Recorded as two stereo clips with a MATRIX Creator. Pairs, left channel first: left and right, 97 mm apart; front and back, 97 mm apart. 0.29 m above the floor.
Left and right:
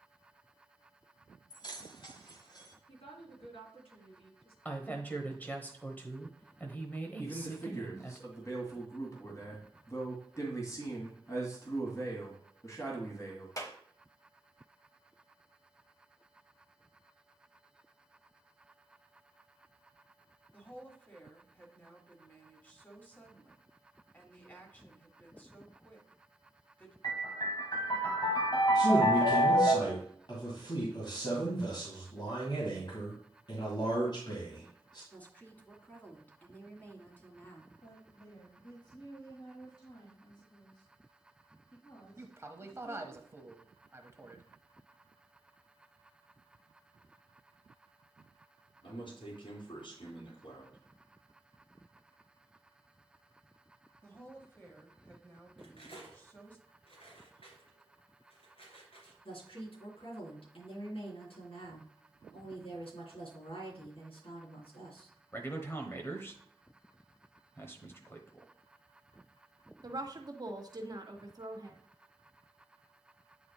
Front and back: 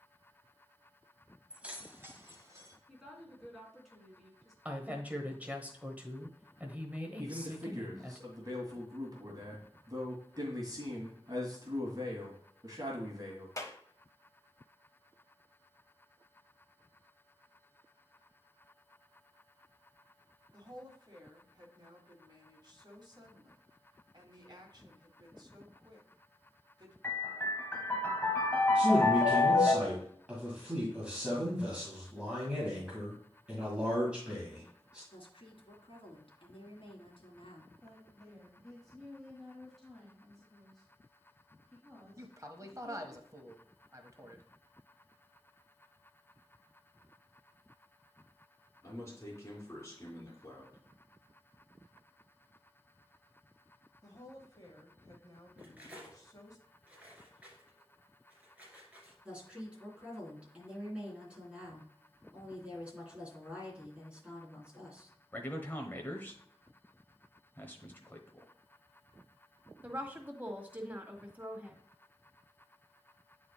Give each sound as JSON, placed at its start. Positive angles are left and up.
{"t": 1.5, "sound": "keys jangling", "azimuth_deg": 100, "distance_m": 1.2}
{"t": 2.9, "sound": "a woman speaking", "azimuth_deg": 90, "distance_m": 3.5}
{"t": 4.7, "sound": "a woman speaking", "azimuth_deg": 130, "distance_m": 1.2}
{"t": 7.2, "sound": "a man speaking", "azimuth_deg": 140, "distance_m": 2.0}
{"t": 13.6, "sound": "a clap", "azimuth_deg": 45, "distance_m": 0.9}
{"t": 20.5, "sound": "a woman speaking", "azimuth_deg": 155, "distance_m": 2.0}
{"t": 27.0, "sound": "a piano", "azimuth_deg": 65, "distance_m": 1.4}
{"t": 28.8, "sound": "a man speaking", "azimuth_deg": 105, "distance_m": 2.0}
{"t": 35.1, "sound": "a woman speaking", "azimuth_deg": 15, "distance_m": 2.5}
{"t": 37.8, "sound": "a woman speaking", "azimuth_deg": 90, "distance_m": 1.9}
{"t": 42.2, "sound": "a man speaking", "azimuth_deg": -140, "distance_m": 1.2}
{"t": 48.8, "sound": "a man speaking", "azimuth_deg": 70, "distance_m": 3.0}
{"t": 54.0, "sound": "a woman speaking", "azimuth_deg": 30, "distance_m": 1.8}
{"t": 55.6, "sound": "cutlery clinking", "azimuth_deg": 105, "distance_m": 3.0}
{"t": 59.2, "sound": "a woman speaking", "azimuth_deg": 100, "distance_m": 3.5}
{"t": 65.3, "sound": "a man speaking", "azimuth_deg": 50, "distance_m": 1.0}
{"t": 69.8, "sound": "a woman speaking", "azimuth_deg": -115, "distance_m": 1.5}